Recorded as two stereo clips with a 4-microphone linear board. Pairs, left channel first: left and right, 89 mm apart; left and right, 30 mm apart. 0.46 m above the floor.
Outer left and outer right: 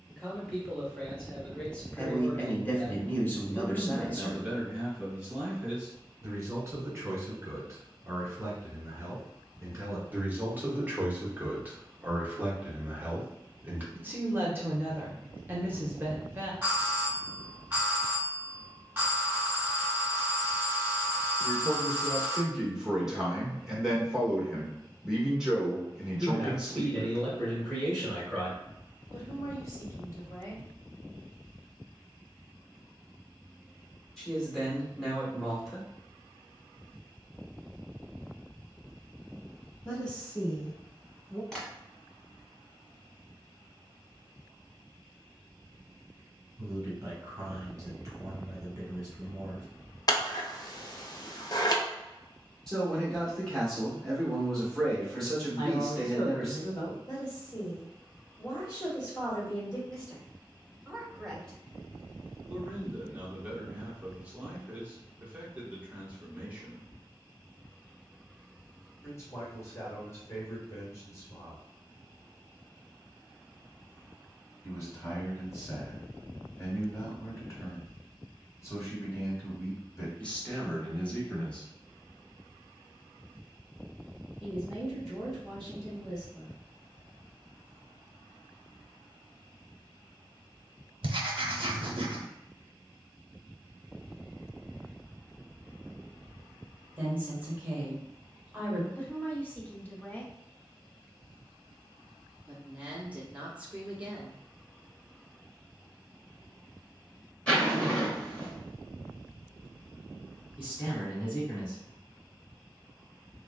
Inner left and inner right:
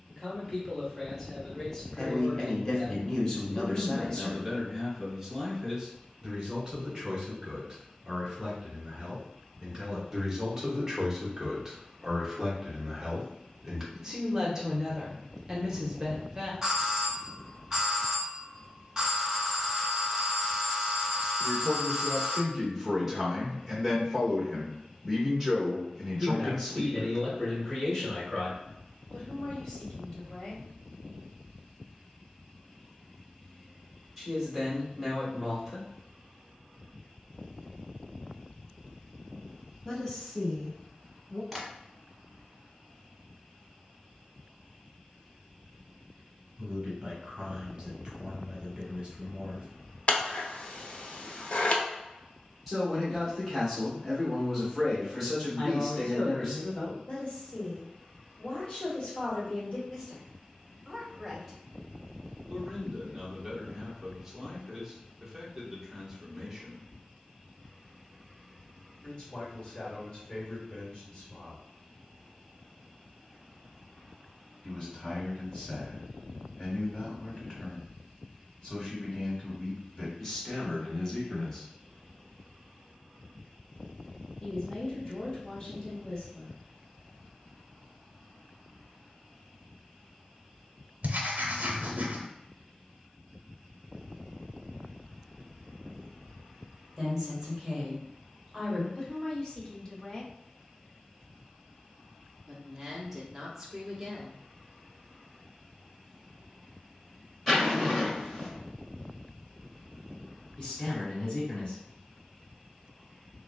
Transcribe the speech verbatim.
The common people of France have a great Have we support any and definite gratitude. news from the other Even side, when now the sir? better half of his life is. The results of the choice of goods are reflected in the health, intelligence. The results of the choice of goods are reflected in the health, int- Soon led to another, and Missus Bennet found. The reporter stopped thinking for a time and then followed him, leaving Joe in a You drunken haven't seen any sleep. leopard in creation, I cried. But whom are you seeking, Debray? She is then now at Malta? Let us see. Wounded by crimes and torn by the bitterest remorse. So when it got to the castle, everyone was afraid, for such a I've beast they always had never seen. About. Let us see. Why should his father be indignant? Mister Arkwright. Lorinda, now the better half of his life, has effected the transformation. Prince Michael sat on his favorite bench and smiled. He was tired and sad, and knew not where to turn. So she began to weep bitterly. He stammered in his eagerness. He is Major George Washington Whistler. Then Sensen came. I re- But whom are you seeking, Debray? But Nan did not scream again. He stammered in his eagerness.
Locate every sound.
0.1 s a man speaking: 5° left (ahead or behind), 1.1 m; by 3.0 s 10° left (ahead or behind), 1.1 m
2.0 s a man speaking: 20° left (ahead or behind), 0.8 m
3.5 s a man speaking: 10° right (ahead or behind), 1.8 m
6.2 s a man speaking: 30° right (ahead or behind), 1.6 m
10.1 s a man speaking: 20° right (ahead or behind), 0.8 m
13.9 s a woman speaking: 25° right (ahead or behind), 0.9 m
16.6 s a doorbell: 15° right (ahead or behind), 1.7 m
21.4 s a man speaking: 5° right (ahead or behind), 1.0 m
26.2 s a man speaking: 20° left (ahead or behind), 1.1 m
29.1 s a woman speaking: 35° left (ahead or behind), 1.5 m
34.2 s a man speaking: centre (ahead or behind), 1.5 m
39.9 s a woman speaking: 10° left (ahead or behind), 1.4 m
41.5 s tapping: 5° left (ahead or behind), 1.3 m
46.6 s a man speaking: 35° right (ahead or behind), 1.3 m
50.1 s scissors: 50° left (ahead or behind), 0.6 m
52.7 s a man speaking: 5° left (ahead or behind), 1.5 m
55.5 s a woman speaking: 45° left (ahead or behind), 1.0 m
57.1 s a woman speaking: 35° left (ahead or behind), 1.3 m
59.9 s a woman speaking: 5° left (ahead or behind), 1.4 m
62.5 s a man speaking: 15° right (ahead or behind), 0.9 m
69.0 s a man speaking: 30° left (ahead or behind), 1.7 m
74.6 s a man speaking: 35° left (ahead or behind), 1.6 m
80.2 s a man speaking: 15° left (ahead or behind), 0.8 m
84.4 s a woman speaking: 10° left (ahead or behind), 1.2 m
91.0 s writing: 70° right (ahead or behind), 0.6 m
97.0 s a woman speaking: 20° right (ahead or behind), 1.3 m
99.0 s a woman speaking: 25° left (ahead or behind), 0.8 m
102.5 s a woman speaking: 15° right (ahead or behind), 0.8 m
107.5 s a zipper: 10° left (ahead or behind), 1.3 m
110.6 s a man speaking: 25° left (ahead or behind), 1.3 m